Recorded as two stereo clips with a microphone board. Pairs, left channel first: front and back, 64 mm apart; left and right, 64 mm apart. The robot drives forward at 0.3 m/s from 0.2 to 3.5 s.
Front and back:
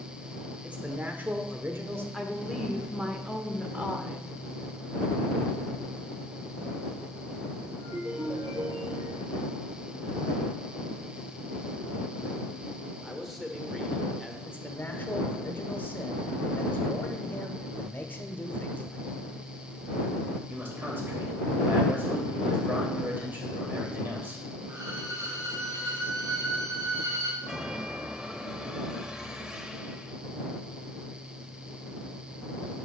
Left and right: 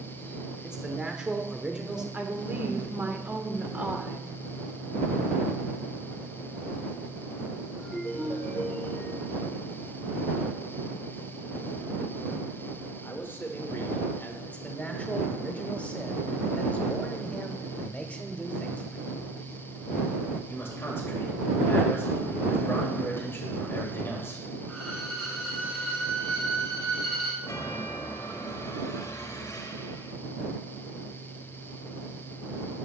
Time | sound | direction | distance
0.6 | a man speaking | 150° right | 1.1 m
2.1 | a woman speaking | 90° right | 1.2 m
7.8 | a ringtone | 165° left | 3 m
13.0 | a man speaking | 90° left | 1.3 m
14.4 | a man speaking | 30° left | 1.0 m
20.5 | a man speaking | 130° left | 2.5 m
24.7 | a violin | 175° right | 4.5 m
27.4 | a chime | 100° left | 0.8 m